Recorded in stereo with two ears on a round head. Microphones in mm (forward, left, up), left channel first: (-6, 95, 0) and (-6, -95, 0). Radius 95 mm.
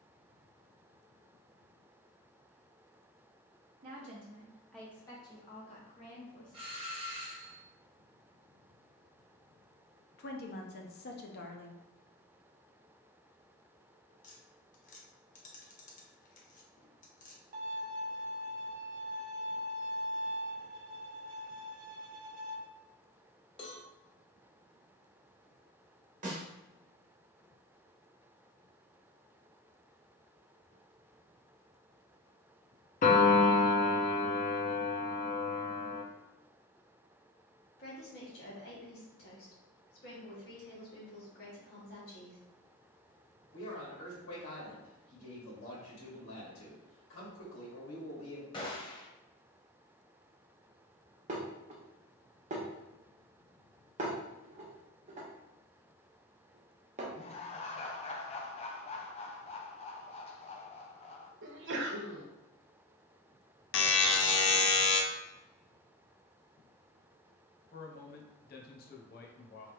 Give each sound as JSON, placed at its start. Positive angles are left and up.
{"t": 3.8, "sound": "a woman speaking", "side_deg": -45, "distance_m": 0.8}
{"t": 6.5, "sound": "a doorbell", "side_deg": -30, "distance_m": 1.3}
{"t": 10.2, "sound": "a woman speaking", "side_deg": 50, "distance_m": 0.8}
{"t": 14.2, "sound": "tapping", "side_deg": 40, "distance_m": 0.9}
{"t": 17.5, "sound": "a violin", "side_deg": -45, "distance_m": 0.6}
{"t": 23.6, "sound": "a cowbell", "side_deg": 25, "distance_m": 0.8}
{"t": 26.2, "sound": "a snare drum", "side_deg": -40, "distance_m": 1.4}
{"t": 33.0, "sound": "a piano", "side_deg": 40, "distance_m": 0.6}
{"t": 37.8, "sound": "a woman speaking", "side_deg": 50, "distance_m": 1.9}
{"t": 43.5, "sound": "a man speaking", "side_deg": 65, "distance_m": 1.8}
{"t": 48.5, "sound": "a gunshot", "side_deg": 25, "distance_m": 0.7}
{"t": 51.3, "sound": "dishes clattering", "side_deg": -35, "distance_m": 1.0}
{"t": 57.1, "sound": "laughter", "side_deg": 30, "distance_m": 0.7}
{"t": 61.4, "sound": "a sneeze", "side_deg": -60, "distance_m": 0.9}
{"t": 63.7, "sound": "a buzzer", "side_deg": 55, "distance_m": 0.6}
{"t": 67.7, "sound": "a man speaking", "side_deg": 45, "distance_m": 0.7}